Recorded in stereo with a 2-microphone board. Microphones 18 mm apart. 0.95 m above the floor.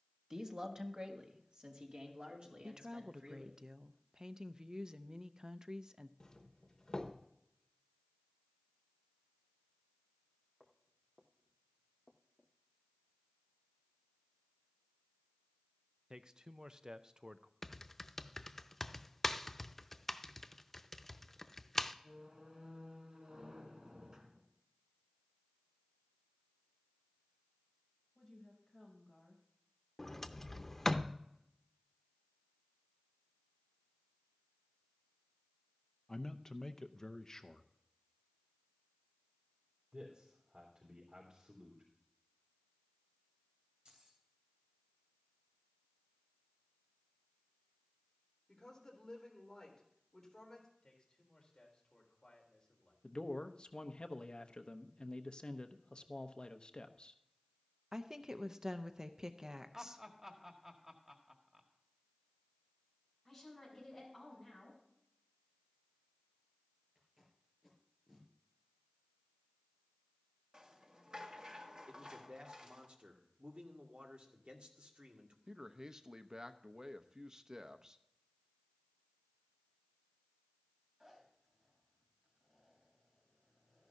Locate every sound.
0.3 s a man speaking: 30° right (ahead or behind), 1.3 m; by 3.6 s 70° right (ahead or behind), 3.5 m
2.6 s a woman speaking: 35° right (ahead or behind), 0.6 m
6.2 s a doorbell: 40° left (ahead or behind), 1.1 m
10.6 s footsteps: 5° right (ahead or behind), 2.5 m; by 12.5 s 45° left (ahead or behind), 1.8 m
16.1 s a man speaking: 35° right (ahead or behind), 0.5 m
17.6 s typing on a keyboard: 10° left (ahead or behind), 0.6 m
22.0 s a squeak: 45° right (ahead or behind), 1.7 m
28.1 s a woman speaking: 15° left (ahead or behind), 6 m
30.0 s a sliding door: 15° left (ahead or behind), 0.6 m
36.1 s a man speaking: 30° left (ahead or behind), 0.6 m
39.9 s a man speaking: 50° right (ahead or behind), 3.5 m
43.9 s keys jangling: 65° right (ahead or behind), 3.5 m
48.5 s a woman speaking: 25° left (ahead or behind), 3.5 m
50.8 s a man speaking: 35° left (ahead or behind), 4 m
53.0 s a man speaking: 55° left (ahead or behind), 0.8 m
57.9 s a woman speaking: 25° right (ahead or behind), 0.6 m
59.7 s laughter: 20° right (ahead or behind), 1.7 m
63.2 s a woman speaking: 5° right (ahead or behind), 7 m
67.0 s tape being pulled: 20° right (ahead or behind), 4 m
70.5 s a rattle: 45° right (ahead or behind), 1.8 m
71.9 s a man speaking: 75° right (ahead or behind), 2 m
75.5 s a man speaking: 30° right (ahead or behind), 0.8 m
81.0 s a zipper: 20° right (ahead or behind), 3.5 m